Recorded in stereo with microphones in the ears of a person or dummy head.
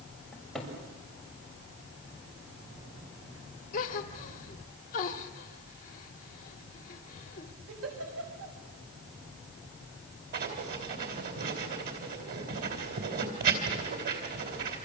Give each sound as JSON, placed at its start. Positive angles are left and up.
{"t": 0.3, "sound": "a cupboard door", "side_deg": 0, "distance_m": 6.5}
{"t": 3.7, "sound": "a gasp", "side_deg": 45, "distance_m": 1.9}
{"t": 7.7, "sound": "a giggle", "side_deg": -85, "distance_m": 6.5}
{"t": 10.3, "sound": "writing", "side_deg": -50, "distance_m": 3.5}